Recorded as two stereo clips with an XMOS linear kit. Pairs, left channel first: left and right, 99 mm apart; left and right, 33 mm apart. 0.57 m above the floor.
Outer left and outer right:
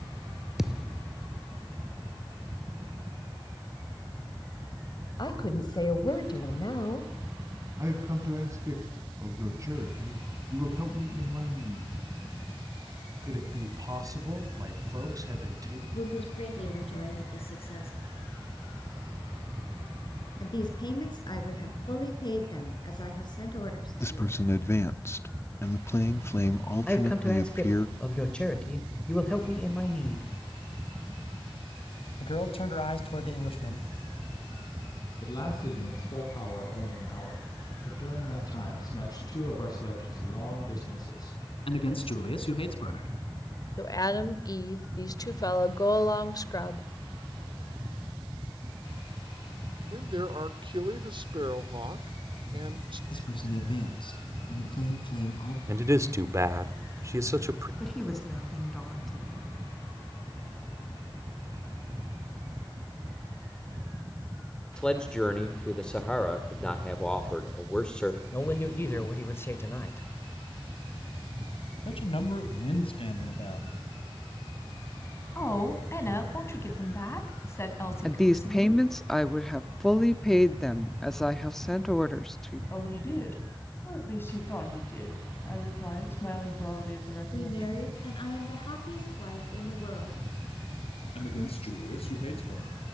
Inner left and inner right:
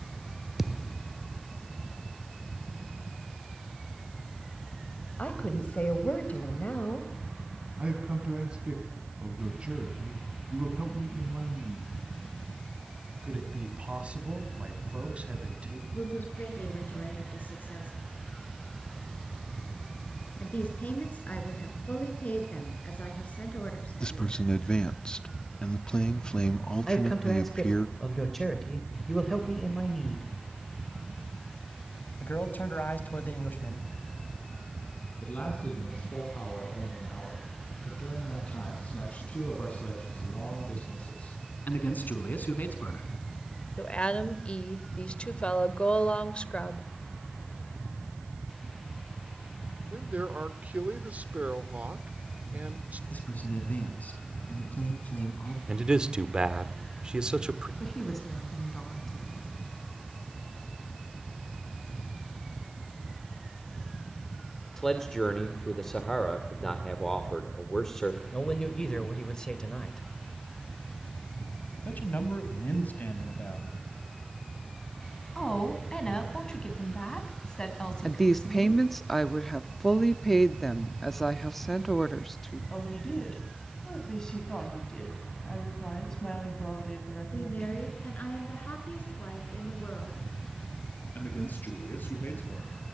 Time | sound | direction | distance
0.6 | a thud | 5° right (ahead or behind) | 1.9 m
5.2 | a woman speaking | 50° left (ahead or behind) | 3 m
7.8 | a man speaking | 30° right (ahead or behind) | 5 m
13.2 | a man speaking | 40° right (ahead or behind) | 5 m
15.9 | a woman speaking | 80° left | 9 m
20.4 | a woman speaking | 50° left (ahead or behind) | 6.5 m
24.0 | a man speaking | 30° left (ahead or behind) | 1.0 m
26.9 | a man speaking | 10° left (ahead or behind) | 3 m
32.2 | a man speaking | 75° left (ahead or behind) | 3.5 m
35.2 | a man speaking | 45° left (ahead or behind) | 6.5 m
41.7 | a man speaking | 70° left (ahead or behind) | 5 m
43.8 | a woman speaking | 40° left (ahead or behind) | 1.9 m
49.9 | a man speaking | 55° right (ahead or behind) | 1.7 m
53.1 | a man speaking | 60° left (ahead or behind) | 5 m
55.7 | a man speaking | 30° right (ahead or behind) | 1.6 m
57.8 | a woman speaking | 5° left (ahead or behind) | 5.5 m
64.8 | a man speaking | 10° left (ahead or behind) | 2.5 m
68.3 | a man speaking | 25° left (ahead or behind) | 2 m
71.8 | a man speaking | 70° left (ahead or behind) | 4 m
75.3 | a woman speaking | 25° left (ahead or behind) | 3.5 m
78.0 | a woman speaking | 5° left (ahead or behind) | 1.0 m
82.7 | a woman speaking | 20° left (ahead or behind) | 4.5 m
87.3 | a woman speaking | 55° left (ahead or behind) | 8 m
91.2 | a man speaking | 85° left | 9 m